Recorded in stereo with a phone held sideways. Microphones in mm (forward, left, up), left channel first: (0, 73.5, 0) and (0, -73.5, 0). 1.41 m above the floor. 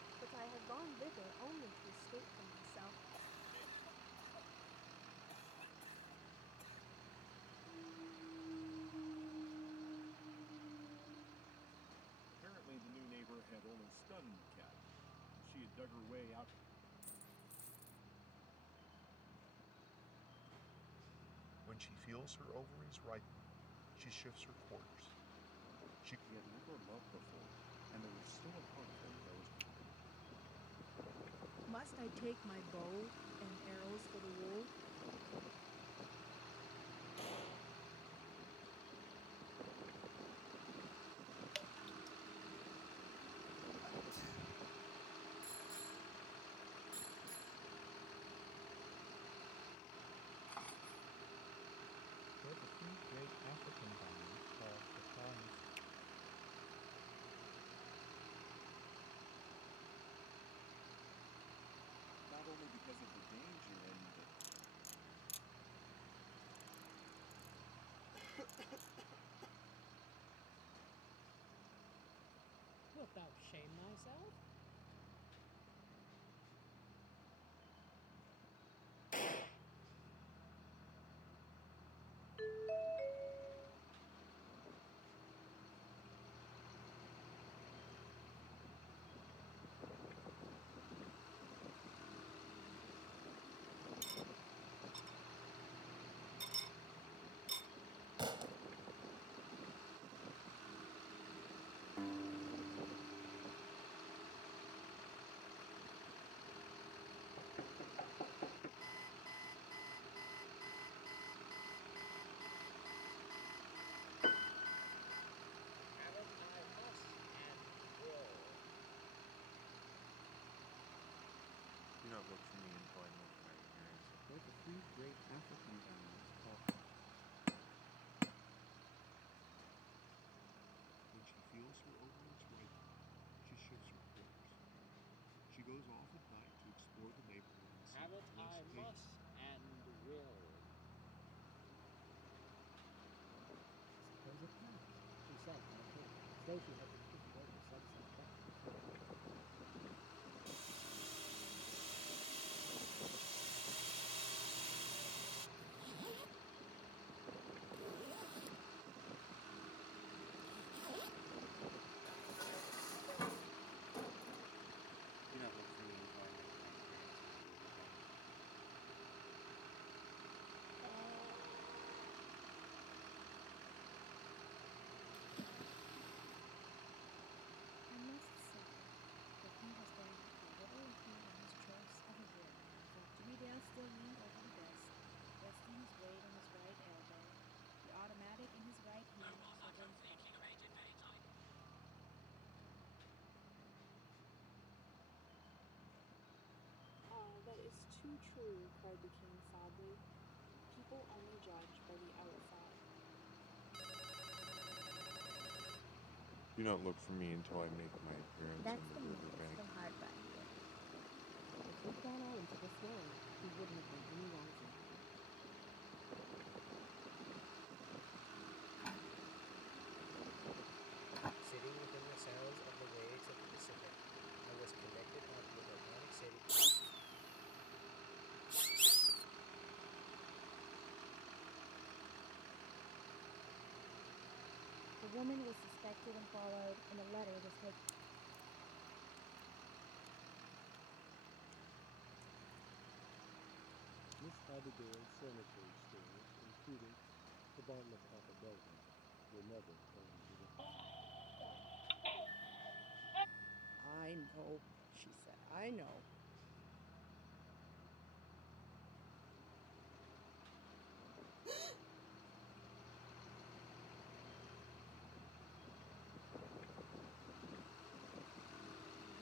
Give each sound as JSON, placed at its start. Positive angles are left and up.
{"t": 0.2, "sound": "a woman speaking", "side_deg": -20}
{"t": 3.1, "sound": "a cough", "side_deg": 45}
{"t": 7.7, "sound": "a clunk", "side_deg": 35}
{"t": 12.3, "sound": "a man speaking", "side_deg": -15}
{"t": 17.0, "sound": "a dropped coin", "side_deg": 45}
{"t": 21.7, "sound": "a man speaking", "side_deg": -5}
{"t": 26.3, "sound": "a man speaking", "side_deg": -25}
{"t": 29.6, "sound": "a finger snap", "side_deg": -40}
{"t": 31.7, "sound": "a woman speaking", "side_deg": 0}
{"t": 37.2, "sound": "a gunshot", "side_deg": 45}
{"t": 41.5, "sound": "dripping", "side_deg": 5}
{"t": 43.8, "sound": "a sneeze", "side_deg": 20}
{"t": 45.4, "sound": "a bicycle bell", "side_deg": 25}
{"t": 50.5, "sound": "a drawer", "side_deg": 10}
{"t": 52.4, "sound": "a man speaking", "side_deg": 65}
{"t": 55.8, "sound": "a finger snap", "side_deg": 55}
{"t": 62.3, "sound": "a man speaking", "side_deg": 70}
{"t": 64.4, "sound": "cutlery clinking", "side_deg": 40}
{"t": 68.1, "sound": "a cough", "side_deg": 0}
{"t": 72.9, "sound": "a man speaking", "side_deg": 65}
{"t": 79.1, "sound": "a gunshot", "side_deg": 65}
{"t": 82.4, "sound": "a doorbell", "side_deg": 15}
{"t": 94.0, "sound": "cutlery clinking", "side_deg": -55}
{"t": 98.2, "sound": "a thud", "side_deg": -30}
{"t": 102.0, "sound": "a guitar", "side_deg": 0}
{"t": 107.4, "sound": "knocking", "side_deg": 80}
{"t": 108.8, "sound": "an alarm clock", "side_deg": 25}
{"t": 114.2, "sound": "a piano", "side_deg": 60}
{"t": 116.0, "sound": "a man speaking", "side_deg": 75}
{"t": 122.0, "sound": "a man speaking", "side_deg": 0}
{"t": 124.3, "sound": "a man speaking", "side_deg": 85}
{"t": 126.7, "sound": "hammering", "side_deg": -15}
{"t": 131.1, "sound": "a man speaking", "side_deg": 65}
{"t": 137.9, "sound": "a man speaking", "side_deg": 55}
{"t": 144.0, "sound": "a man speaking", "side_deg": -75}
{"t": 150.5, "sound": "hammering", "side_deg": -45}
{"t": 155.6, "sound": "a zipper", "side_deg": -30}
{"t": 162.1, "sound": "dishes clattering", "side_deg": 25}
{"t": 165.3, "sound": "a man speaking", "side_deg": 85}
{"t": 170.8, "sound": "a scream", "side_deg": -70}
{"t": 175.1, "sound": "a splash", "side_deg": 35}
{"t": 177.9, "sound": "a woman speaking", "side_deg": 70}
{"t": 183.2, "sound": "a woman speaking", "side_deg": -65}
{"t": 189.2, "sound": "whispering", "side_deg": 30}
{"t": 197.1, "sound": "a woman speaking", "side_deg": 50}
{"t": 203.7, "sound": "a ringtone", "side_deg": -5}
{"t": 206.6, "sound": "a man speaking", "side_deg": 55}
{"t": 208.6, "sound": "a woman speaking", "side_deg": -15}
{"t": 211.7, "sound": "a woman speaking", "side_deg": 40}
{"t": 218.8, "sound": "a door slam", "side_deg": 10}
{"t": 221.4, "sound": "a man speaking", "side_deg": 80}
{"t": 226.5, "sound": "a siren", "side_deg": 35}
{"t": 235.0, "sound": "a woman speaking", "side_deg": -55}
{"t": 237.9, "sound": "a pop", "side_deg": -45}
{"t": 244.2, "sound": "a man speaking", "side_deg": 45}
{"t": 250.6, "sound": "a baby crying", "side_deg": 55}
{"t": 252.2, "sound": "a flute", "side_deg": 30}
{"t": 253.8, "sound": "a woman speaking", "side_deg": -65}
{"t": 261.4, "sound": "a gasp", "side_deg": -40}